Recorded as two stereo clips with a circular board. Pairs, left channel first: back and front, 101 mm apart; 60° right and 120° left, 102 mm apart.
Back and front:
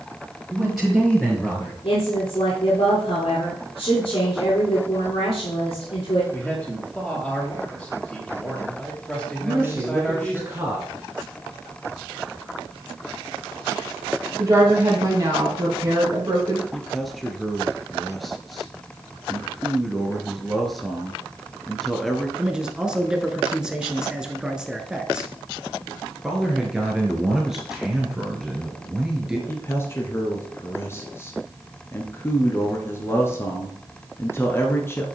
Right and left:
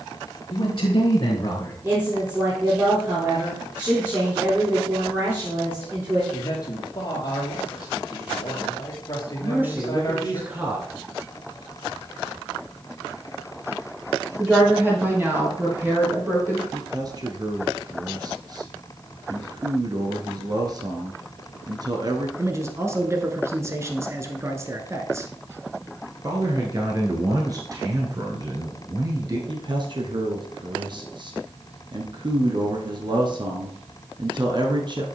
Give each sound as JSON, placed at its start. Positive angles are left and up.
{"t": 0.5, "sound": "a man speaking", "azimuth_deg": -75, "distance_m": 2.5}
{"t": 1.8, "sound": "a woman speaking", "azimuth_deg": -175, "distance_m": 3.5}
{"t": 6.3, "sound": "a man speaking", "azimuth_deg": -100, "distance_m": 3.0}
{"t": 9.4, "sound": "a man speaking", "azimuth_deg": 55, "distance_m": 1.8}
{"t": 14.4, "sound": "a woman speaking", "azimuth_deg": 55, "distance_m": 3.5}
{"t": 16.7, "sound": "a man speaking", "azimuth_deg": 90, "distance_m": 1.5}
{"t": 22.4, "sound": "a man speaking", "azimuth_deg": 75, "distance_m": 1.3}
{"t": 26.2, "sound": "a man speaking", "azimuth_deg": 85, "distance_m": 1.7}
{"t": 29.5, "sound": "a man speaking", "azimuth_deg": 125, "distance_m": 1.7}